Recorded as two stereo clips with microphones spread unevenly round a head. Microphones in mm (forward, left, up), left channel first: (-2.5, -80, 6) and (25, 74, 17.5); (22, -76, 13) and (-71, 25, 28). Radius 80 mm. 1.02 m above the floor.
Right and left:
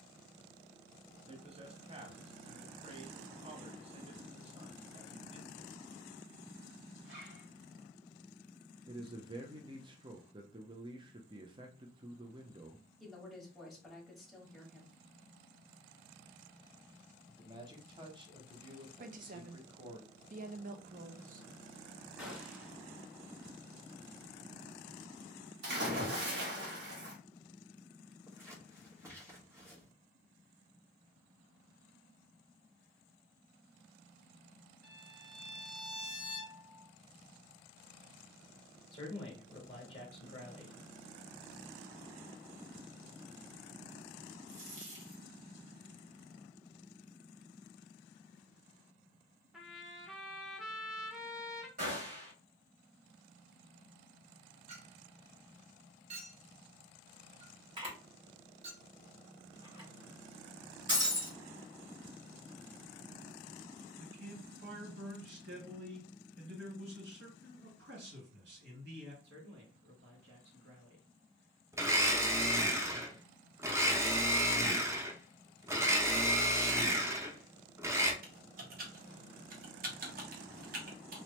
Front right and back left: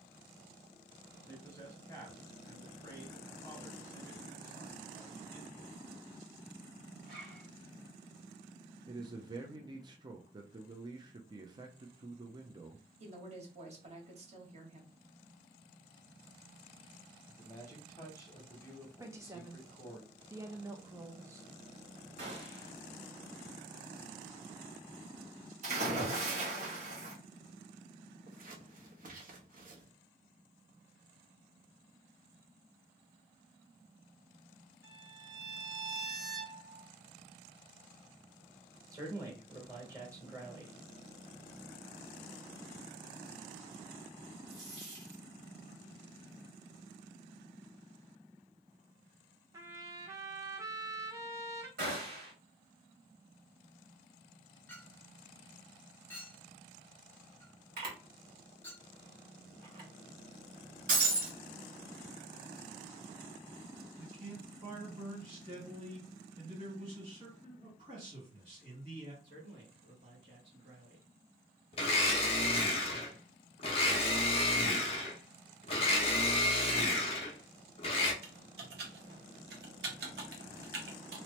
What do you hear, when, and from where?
1.3 s a man speaking: 25° left, 1.0 m
7.0 s a zipper: 80° left, 1.8 m
8.9 s a man speaking: 100° left, 0.5 m
13.0 s a woman speaking: 170° left, 1.6 m
17.3 s a man speaking: 20° left, 1.1 m
19.0 s a woman speaking: 60° left, 0.6 m
22.2 s a gunshot: 160° left, 1.8 m
25.6 s a splash: 85° left, 1.7 m
28.3 s scissors: 155° left, 1.0 m
34.8 s a violin: 110° left, 1.9 m
38.9 s a man speaking: 155° right, 1.3 m
44.5 s a dropped coin: 90° left, 1.6 m
49.5 s a trumpet: 160° left, 0.7 m
51.8 s a gunshot: 125° left, 2 m
54.7 s a clink: 35° left, 0.9 m
57.8 s a camera shutter: 140° left, 1.9 m
60.9 s breaking glass: 140° left, 2 m
64.0 s a man speaking: 75° left, 2.5 m
69.2 s a man speaking: 70° left, 2 m
71.7 s a blender: 5° left, 0.7 m
78.2 s typing on a keyboard: 115° left, 1.0 m